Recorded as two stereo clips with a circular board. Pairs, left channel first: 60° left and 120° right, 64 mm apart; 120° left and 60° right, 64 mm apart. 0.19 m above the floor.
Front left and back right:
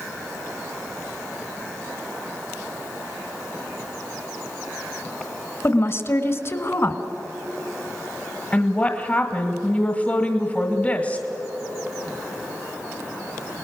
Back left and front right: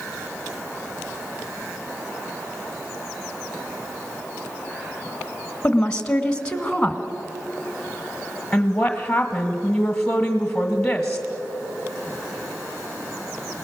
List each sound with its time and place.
5.6 s a woman speaking: 55° left, 1.3 m
8.5 s a woman speaking: 70° left, 1.3 m